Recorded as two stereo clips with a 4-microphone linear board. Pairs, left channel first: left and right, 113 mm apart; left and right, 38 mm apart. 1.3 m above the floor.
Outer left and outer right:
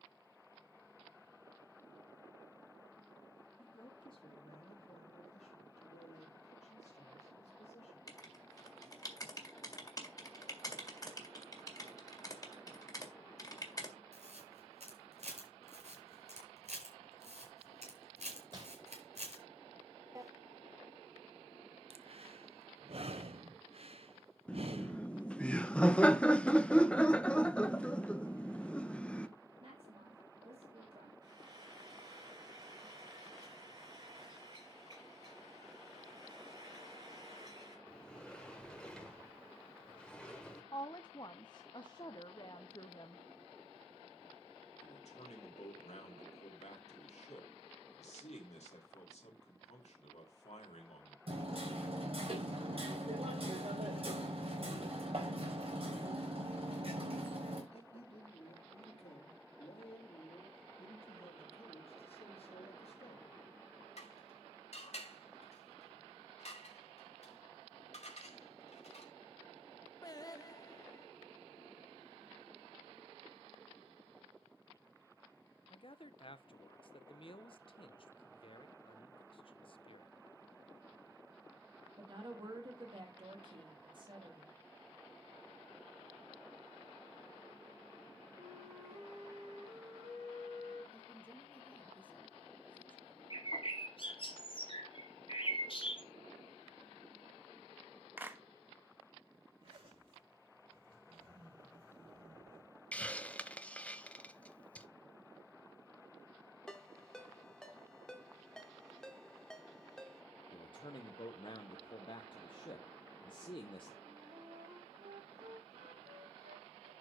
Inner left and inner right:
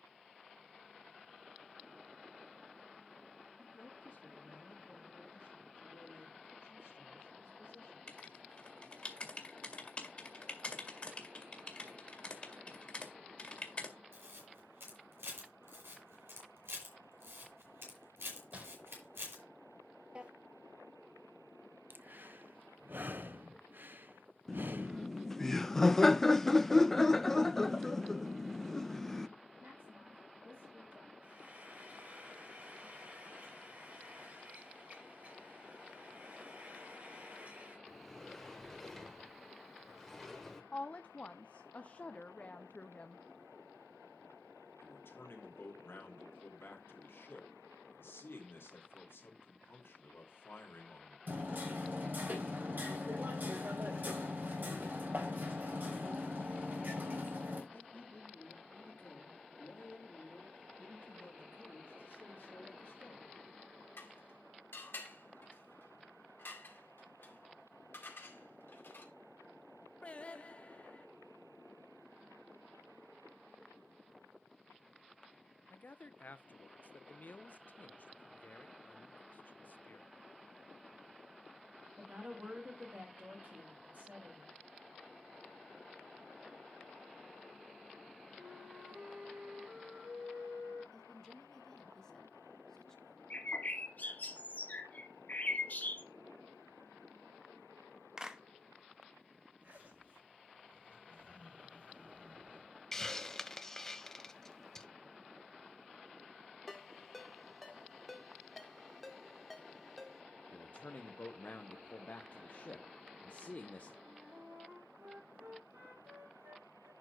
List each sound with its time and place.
3.6 s a woman speaking: 35° left (ahead or behind), 2 m; by 8.0 s 65° left (ahead or behind), 3 m
8.1 s writing: 35° left (ahead or behind), 1.9 m
14.1 s a camera shutter: 80° right, 5 m
18.5 s crumpling: 40° right (ahead or behind), 5 m
20.1 s a drawer: 30° right (ahead or behind), 1.1 m
21.9 s breathing: 60° right (ahead or behind), 0.8 m
24.5 s laughter: 10° left (ahead or behind), 0.7 m
29.6 s a woman speaking: 55° right (ahead or behind), 6 m
31.2 s frying: 40° right (ahead or behind), 5 m
37.9 s a sliding door: 5° left (ahead or behind), 1.7 m
40.7 s a woman speaking: 40° left (ahead or behind), 0.6 m
44.8 s a man speaking: 80° left, 2.5 m
51.3 s hammering: 60° right (ahead or behind), 4 m
57.7 s a man speaking: 65° left (ahead or behind), 3.5 m
64.0 s dishes clattering: 70° left (ahead or behind), 2.5 m
70.0 s singing: 35° left (ahead or behind), 0.8 m
75.7 s a man speaking: 50° left (ahead or behind), 0.7 m
82.0 s a woman speaking: 45° right (ahead or behind), 2 m
88.4 s a flute: 70° right (ahead or behind), 4.5 m
90.9 s a woman speaking: 15° left (ahead or behind), 1.2 m
93.3 s a bird: 50° left (ahead or behind), 1.7 m
98.2 s a clap: 15° right (ahead or behind), 1.0 m
99.6 s a zipper: 50° right (ahead or behind), 5 m
102.9 s a hiss: 10° left (ahead or behind), 0.6 m
106.7 s a ringtone: 5° left (ahead or behind), 1.3 m
110.5 s a man speaking: 45° left (ahead or behind), 0.9 m
114.0 s a flute: 65° right (ahead or behind), 5 m